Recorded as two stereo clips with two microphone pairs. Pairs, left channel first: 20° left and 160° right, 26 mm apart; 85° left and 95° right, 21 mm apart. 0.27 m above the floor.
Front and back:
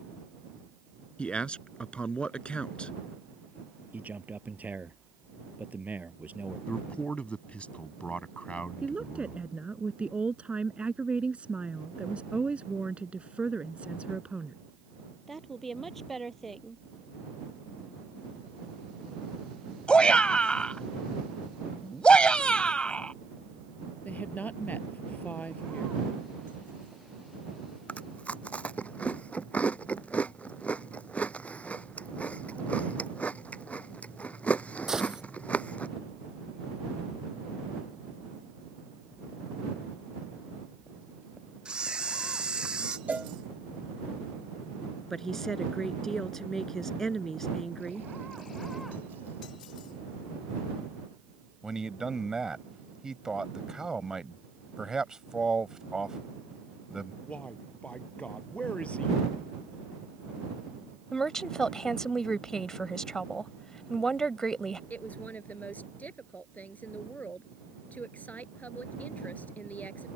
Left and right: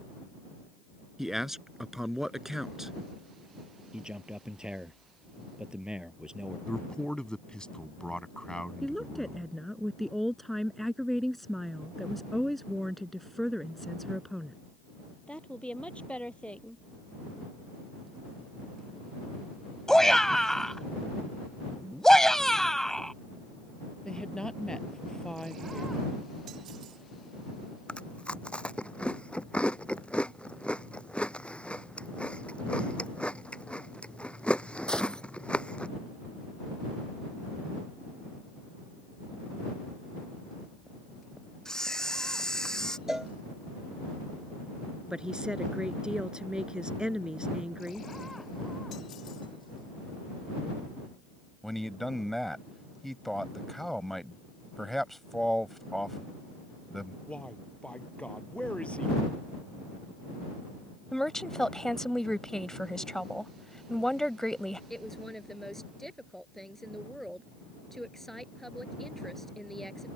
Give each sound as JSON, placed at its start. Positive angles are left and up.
{"t": 1.2, "sound": "a man speaking", "azimuth_deg": -25}
{"t": 3.9, "sound": "a man speaking", "azimuth_deg": -145}
{"t": 6.7, "sound": "a man speaking", "azimuth_deg": 45}
{"t": 8.8, "sound": "a woman speaking", "azimuth_deg": 165}
{"t": 15.3, "sound": "a woman speaking", "azimuth_deg": 105}
{"t": 19.9, "sound": "a shout", "azimuth_deg": 30}
{"t": 24.1, "sound": "a woman speaking", "azimuth_deg": 30}
{"t": 27.9, "sound": "chewing", "azimuth_deg": 60}
{"t": 34.9, "sound": "a gunshot", "azimuth_deg": 130}
{"t": 41.6, "sound": "a camera shutter", "azimuth_deg": 145}
{"t": 43.1, "sound": "a cowbell", "azimuth_deg": -165}
{"t": 45.1, "sound": "a woman speaking", "azimuth_deg": -50}
{"t": 51.6, "sound": "a man speaking", "azimuth_deg": 155}
{"t": 57.3, "sound": "a man speaking", "azimuth_deg": 65}
{"t": 61.1, "sound": "a woman speaking", "azimuth_deg": 65}
{"t": 64.9, "sound": "a woman speaking", "azimuth_deg": 10}